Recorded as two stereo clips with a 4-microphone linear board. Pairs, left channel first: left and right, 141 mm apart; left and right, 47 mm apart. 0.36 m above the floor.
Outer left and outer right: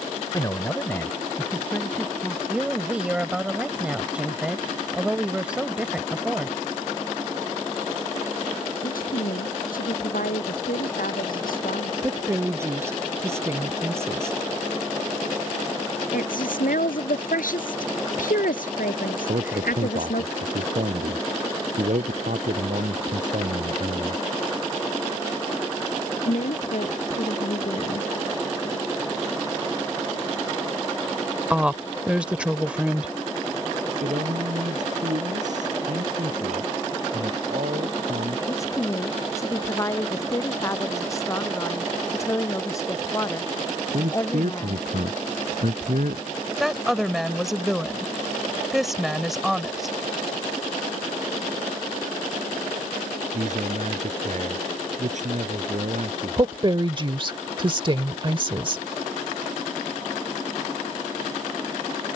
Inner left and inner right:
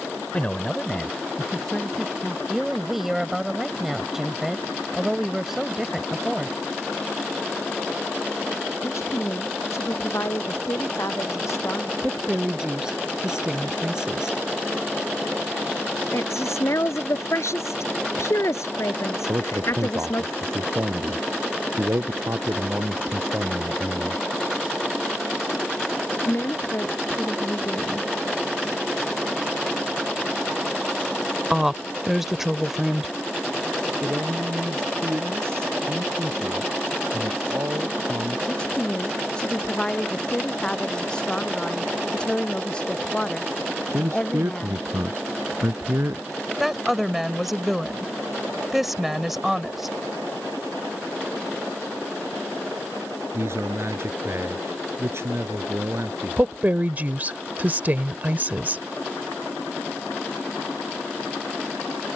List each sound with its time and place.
0.3 s a man speaking: 25° left (ahead or behind); by 2.4 s 5° left (ahead or behind)
2.5 s a woman speaking: 10° right (ahead or behind)
8.8 s a woman speaking: 85° left
12.0 s a woman speaking: 20° right (ahead or behind)
16.1 s a woman speaking: 80° left
19.3 s a man speaking: 65° right (ahead or behind)
26.2 s a woman speaking: 60° left (ahead or behind)
31.5 s a woman speaking: 10° right (ahead or behind)
34.0 s a man speaking: 60° right (ahead or behind)
38.5 s a woman speaking: 20° left (ahead or behind)
43.9 s a man speaking: 70° right (ahead or behind)
46.6 s a woman speaking: centre (ahead or behind)
53.3 s a man speaking: 60° right (ahead or behind)
56.4 s a woman speaking: 35° right (ahead or behind)